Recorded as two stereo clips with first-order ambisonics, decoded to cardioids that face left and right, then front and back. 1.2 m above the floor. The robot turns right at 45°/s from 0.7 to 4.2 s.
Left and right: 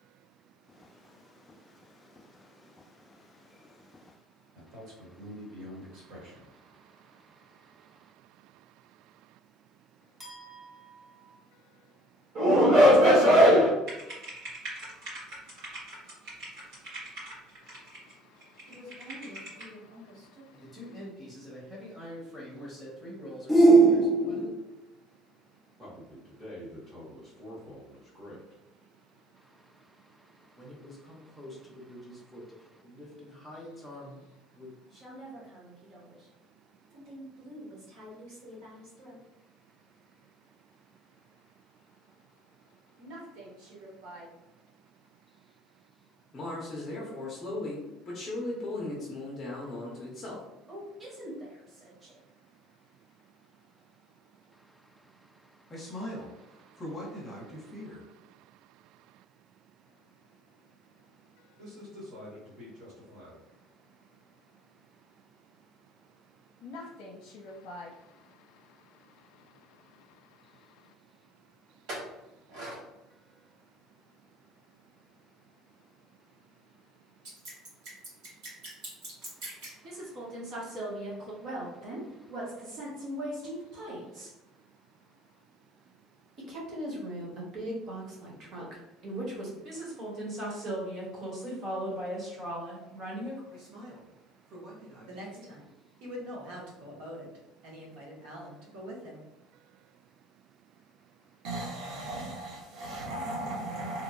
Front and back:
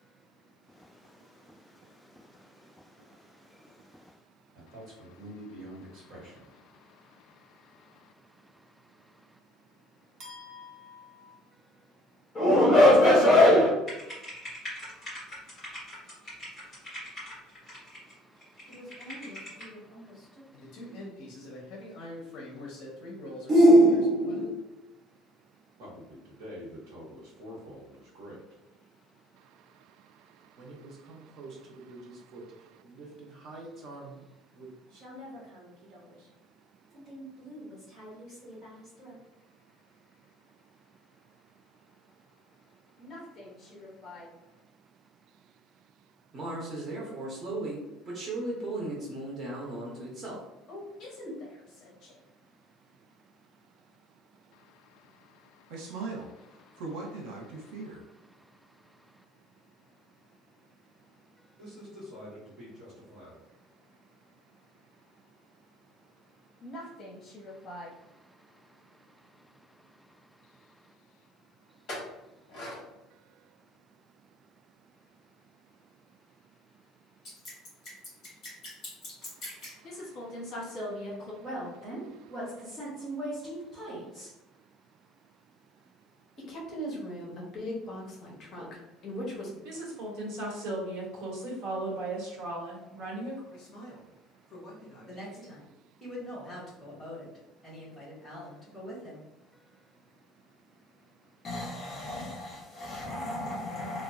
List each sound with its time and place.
4.5 s a man speaking: 130° right, 1.3 m
10.2 s a clink: 155° right, 0.7 m
12.3 s a shout: 60° right, 1.0 m
13.9 s typing on a keyboard: 70° right, 1.7 m
18.7 s a woman speaking: 75° right, 1.6 m
20.5 s a man speaking: 10° right, 0.6 m
23.5 s a shout: 170° right, 0.6 m
25.8 s a man speaking: 165° right, 0.8 m
30.6 s a man speaking: 170° right, 0.6 m
34.9 s a woman speaking: 160° right, 1.0 m
36.9 s a woman speaking: 80° right, 1.8 m
43.0 s a woman speaking: 65° right, 0.9 m
46.3 s a man speaking: 145° left, 0.6 m
50.7 s a woman speaking: 20° right, 0.7 m
55.7 s a man speaking: 165° left, 0.8 m
61.6 s a man speaking: 125° right, 1.2 m
66.6 s a woman speaking: 70° left, 0.7 m
71.9 s a clink: 55° right, 1.0 m
77.2 s dripping: 55° right, 1.9 m
79.8 s a woman speaking: 45° right, 1.1 m
81.4 s a woman speaking: 100° right, 0.8 m
86.4 s a woman speaking: 45° right, 0.8 m
89.6 s a woman speaking: 150° right, 1.2 m
93.5 s a man speaking: 60° right, 1.0 m
95.1 s a woman speaking: 85° right, 1.1 m
101.5 s snoring: 65° right, 0.5 m